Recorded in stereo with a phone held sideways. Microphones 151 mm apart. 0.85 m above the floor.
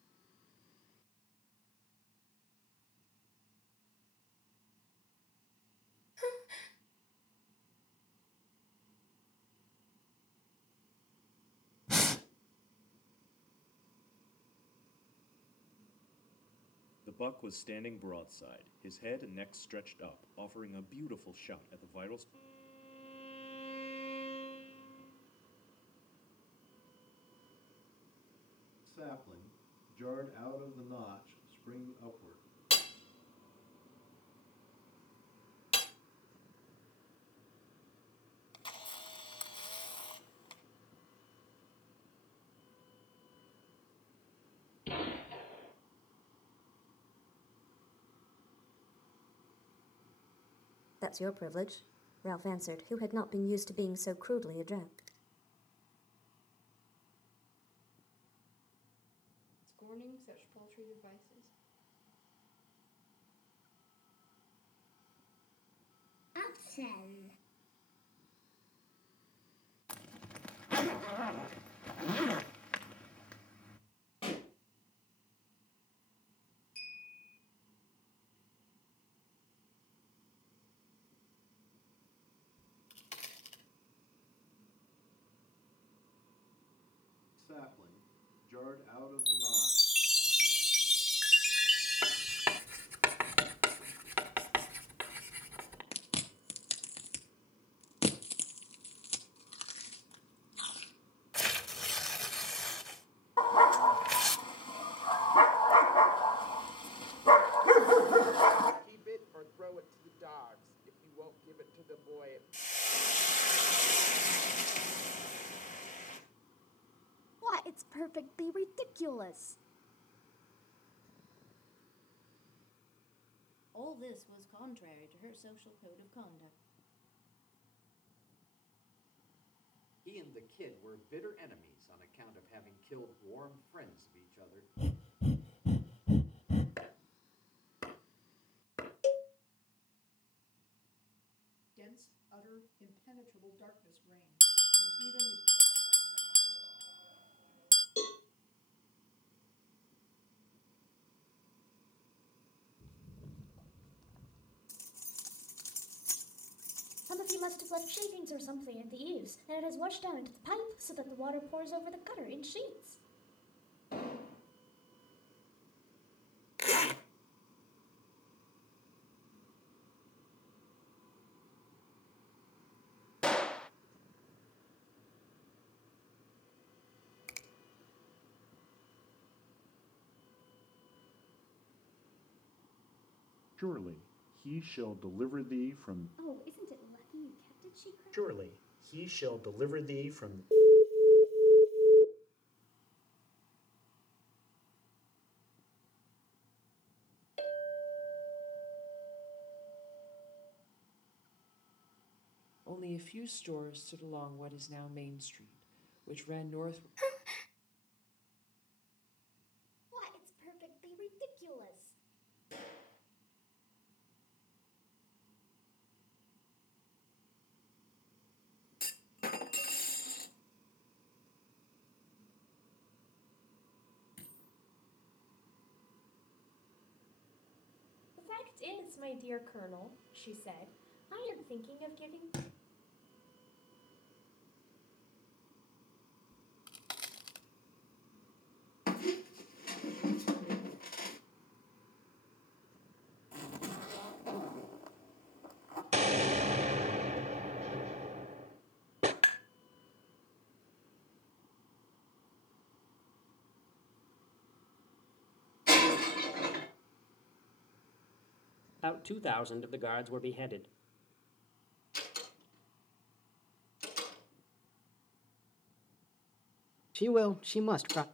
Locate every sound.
6.2 s a gasp: 55° left (ahead or behind), 3.5 m
11.9 s breathing: centre (ahead or behind), 1.0 m
17.1 s a man speaking: 70° left (ahead or behind), 1.1 m
22.3 s a violin: 40° left (ahead or behind), 1.3 m
28.9 s a man speaking: 75° left (ahead or behind), 7.5 m
32.7 s hammering: 40° left (ahead or behind), 1.2 m
38.5 s a camera shutter: 35° left (ahead or behind), 1.4 m
44.9 s a gunshot: 65° left (ahead or behind), 7 m
51.0 s a woman speaking: 20° left (ahead or behind), 1.1 m
55.0 s a finger snap: 25° right (ahead or behind), 1.8 m
59.7 s a woman speaking: 60° left (ahead or behind), 4 m
66.3 s a child speaking: 85° left, 0.9 m
69.9 s a zipper: 5° left (ahead or behind), 1.5 m
74.2 s a pop: 40° left (ahead or behind), 7 m
76.8 s a clink: 70° left (ahead or behind), 10 m
82.6 s a crack: 50° left (ahead or behind), 4 m
87.4 s a man speaking: 80° left, 8.5 m
89.2 s a chime: 5° right (ahead or behind), 0.6 m
92.0 s writing: 15° right (ahead or behind), 1.6 m
95.9 s chewing: 40° left (ahead or behind), 1.2 m
101.3 s tearing paper: centre (ahead or behind), 0.8 m
103.4 s a dog barking: 35° left (ahead or behind), 2 m
108.8 s a woman speaking: 20° right (ahead or behind), 1.9 m
112.5 s frying: 60° left (ahead or behind), 2.5 m
117.4 s a woman speaking: 20° left (ahead or behind), 0.6 m
123.7 s a woman speaking: 55° left (ahead or behind), 2 m
130.1 s a man speaking: 70° left (ahead or behind), 3 m
134.8 s breathing: 45° left (ahead or behind), 0.9 m
136.8 s chopping: 20° left (ahead or behind), 4 m
139.0 s a cowbell: 50° left (ahead or behind), 0.6 m
141.8 s a woman speaking: 70° left (ahead or behind), 5 m
144.4 s a bell: 60° right (ahead or behind), 0.6 m
148.0 s a cowbell: 55° left (ahead or behind), 7.5 m
152.8 s footsteps: 45° left (ahead or behind), 1.7 m; by 154.6 s 25° left (ahead or behind), 2 m
154.7 s keys jangling: 20° left (ahead or behind), 1.8 m
157.1 s a woman speaking: 35° right (ahead or behind), 1.8 m
163.9 s an explosion: 80° left, 3 m
166.6 s a zipper: 45° left (ahead or behind), 1.4 m
173.2 s a gunshot: 5° left (ahead or behind), 0.5 m
177.3 s a finger snap: 20° left (ahead or behind), 1.4 m
183.6 s a man speaking: 10° right (ahead or behind), 0.9 m
186.2 s a woman speaking: 75° left (ahead or behind), 2.0 m
188.1 s a man speaking: 25° right (ahead or behind), 2 m
190.5 s an alarm: 45° right (ahead or behind), 0.6 m
197.4 s a clink: 50° left (ahead or behind), 3.5 m
202.7 s a woman speaking: 60° left (ahead or behind), 1.9 m
207.0 s a gasp: 5° left (ahead or behind), 0.5 m
209.9 s a woman speaking: 55° left (ahead or behind), 3 m
212.5 s a gunshot: 65° left (ahead or behind), 2.5 m
218.8 s a clunk: 75° left (ahead or behind), 1.0 m
224.2 s a dropped coin: 85° left, 9.5 m
228.2 s a woman speaking: 35° left (ahead or behind), 3.5 m
232.3 s a thud: 30° left (ahead or behind), 3 m
236.3 s a crack: 30° left (ahead or behind), 1.4 m
238.9 s a squeak: 75° left (ahead or behind), 1.1 m
243.3 s a zipper: 65° left (ahead or behind), 2 m
245.9 s an explosion: 50° right (ahead or behind), 1.0 m
249.2 s tapping: 40° left (ahead or behind), 0.7 m
255.7 s breaking glass: 80° left, 9 m
258.8 s a man speaking: 40° left (ahead or behind), 1.2 m
261.9 s a door slam: 85° left, 7 m
266.9 s a man speaking: 10° left (ahead or behind), 0.6 m